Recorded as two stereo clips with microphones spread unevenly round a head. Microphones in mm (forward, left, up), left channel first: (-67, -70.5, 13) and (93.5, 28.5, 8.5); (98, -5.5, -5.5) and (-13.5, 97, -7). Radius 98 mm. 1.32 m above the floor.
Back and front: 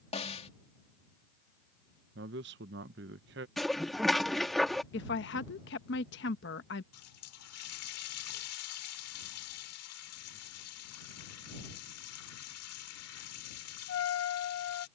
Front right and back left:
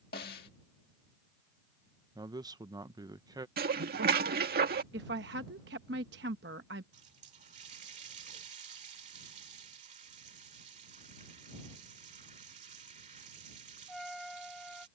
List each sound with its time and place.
0.1 s a snare drum: 90° right
2.1 s a man speaking: 70° left
3.6 s dishes clattering: 125° left
4.9 s a woman speaking: 175° left
6.9 s a running tap: 165° right
13.9 s a trumpet: 130° right